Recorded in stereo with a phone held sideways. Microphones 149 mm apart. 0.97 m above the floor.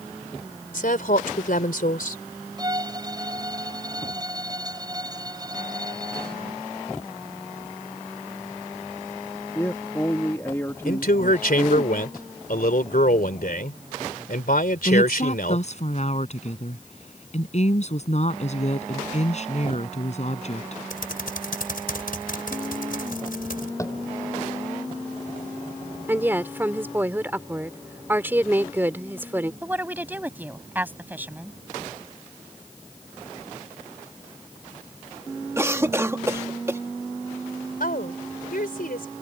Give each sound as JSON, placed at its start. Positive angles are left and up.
{"t": 0.7, "sound": "a woman speaking", "side_deg": 70}
{"t": 2.6, "sound": "a violin", "side_deg": -30}
{"t": 9.6, "sound": "a man speaking", "side_deg": 15}
{"t": 10.8, "sound": "a man speaking", "side_deg": 80}
{"t": 14.8, "sound": "a woman speaking", "side_deg": 50}
{"t": 20.9, "sound": "typing on a keyboard", "side_deg": 75}
{"t": 23.8, "sound": "tapping", "side_deg": 20}
{"t": 26.1, "sound": "a woman speaking", "side_deg": -15}
{"t": 29.6, "sound": "a woman speaking", "side_deg": -10}
{"t": 35.6, "sound": "a cough", "side_deg": -20}
{"t": 37.8, "sound": "a woman speaking", "side_deg": 80}